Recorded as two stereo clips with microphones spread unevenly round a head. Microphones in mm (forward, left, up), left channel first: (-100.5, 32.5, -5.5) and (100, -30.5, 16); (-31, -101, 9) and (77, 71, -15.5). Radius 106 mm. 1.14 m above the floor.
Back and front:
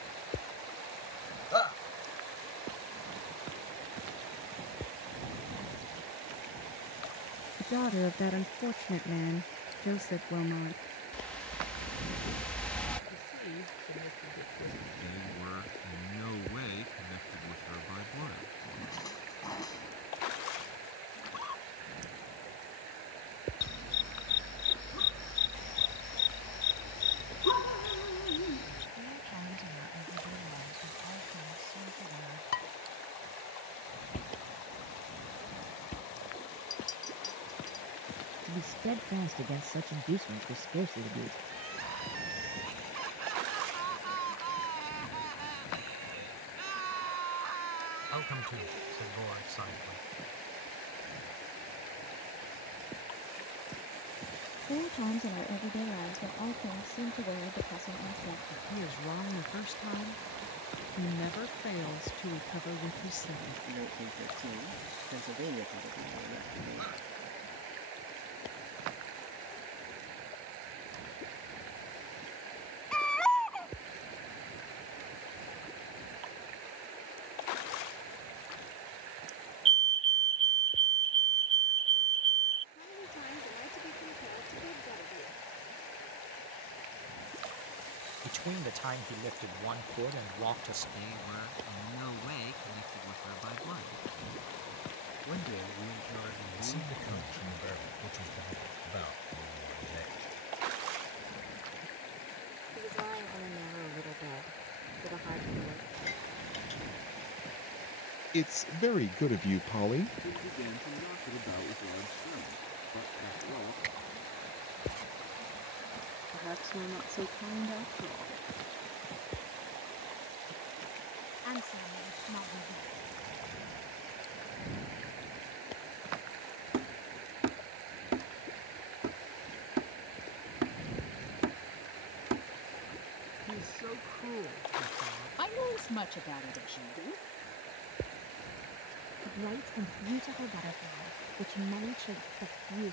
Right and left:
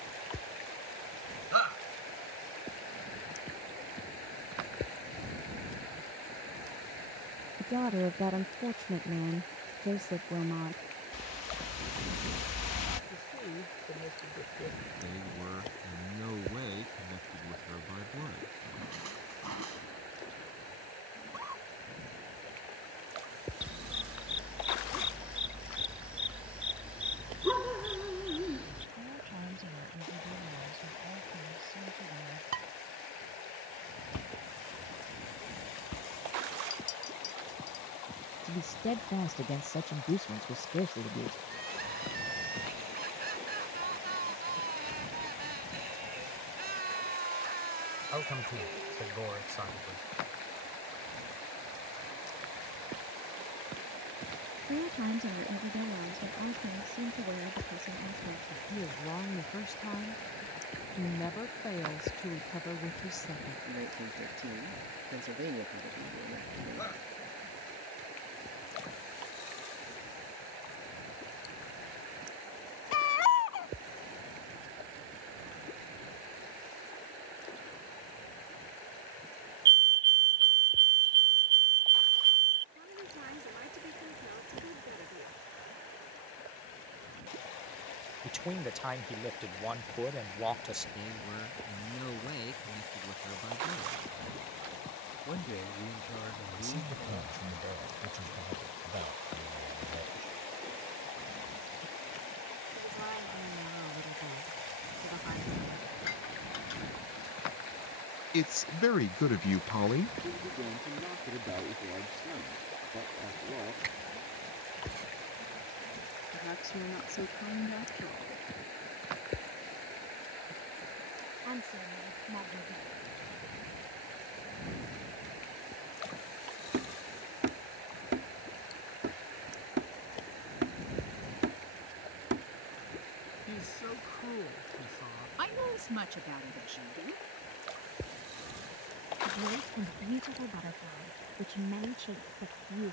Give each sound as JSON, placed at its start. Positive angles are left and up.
{"t": 1.5, "sound": "a shout", "azimuth_deg": 90}
{"t": 7.6, "sound": "a woman speaking", "azimuth_deg": 125}
{"t": 11.1, "sound": "a whoosh", "azimuth_deg": -115}
{"t": 13.1, "sound": "a woman speaking", "azimuth_deg": 175}
{"t": 15.0, "sound": "a man speaking", "azimuth_deg": 130}
{"t": 18.6, "sound": "a splash", "azimuth_deg": 85}
{"t": 21.2, "sound": "a scream", "azimuth_deg": 135}
{"t": 23.6, "sound": "a dog barking", "azimuth_deg": 145}
{"t": 29.0, "sound": "a woman speaking", "azimuth_deg": 5}
{"t": 32.5, "sound": "dishes clattering", "azimuth_deg": 115}
{"t": 34.1, "sound": "a drawer", "azimuth_deg": -135}
{"t": 36.7, "sound": "a clink", "azimuth_deg": -125}
{"t": 38.4, "sound": "a man speaking", "azimuth_deg": -60}
{"t": 41.5, "sound": "crying", "azimuth_deg": 10}
{"t": 48.1, "sound": "a man speaking", "azimuth_deg": -20}
{"t": 54.7, "sound": "a woman speaking", "azimuth_deg": 100}
{"t": 58.5, "sound": "a woman speaking", "azimuth_deg": 160}
{"t": 63.6, "sound": "a man speaking", "azimuth_deg": 20}
{"t": 66.8, "sound": "a shout", "azimuth_deg": -45}
{"t": 72.9, "sound": "a baby crying", "azimuth_deg": -110}
{"t": 79.7, "sound": "a fire alarm", "azimuth_deg": 45}
{"t": 82.7, "sound": "a woman speaking", "azimuth_deg": 105}
{"t": 88.2, "sound": "a man speaking", "azimuth_deg": -25}
{"t": 91.0, "sound": "a man speaking", "azimuth_deg": 165}
{"t": 95.2, "sound": "a man speaking", "azimuth_deg": -175}
{"t": 96.6, "sound": "a man speaking", "azimuth_deg": 120}
{"t": 102.8, "sound": "a woman speaking", "azimuth_deg": 55}
{"t": 105.9, "sound": "dishes clattering", "azimuth_deg": -135}
{"t": 108.3, "sound": "a man speaking", "azimuth_deg": -140}
{"t": 110.2, "sound": "a man speaking", "azimuth_deg": 130}
{"t": 113.8, "sound": "a squeak", "azimuth_deg": 20}
{"t": 116.3, "sound": "a woman speaking", "azimuth_deg": -100}
{"t": 121.4, "sound": "a woman speaking", "azimuth_deg": 125}
{"t": 126.7, "sound": "hammering", "azimuth_deg": 20}
{"t": 133.5, "sound": "a man speaking", "azimuth_deg": -90}
{"t": 135.4, "sound": "a woman speaking", "azimuth_deg": 95}
{"t": 139.2, "sound": "a woman speaking", "azimuth_deg": 30}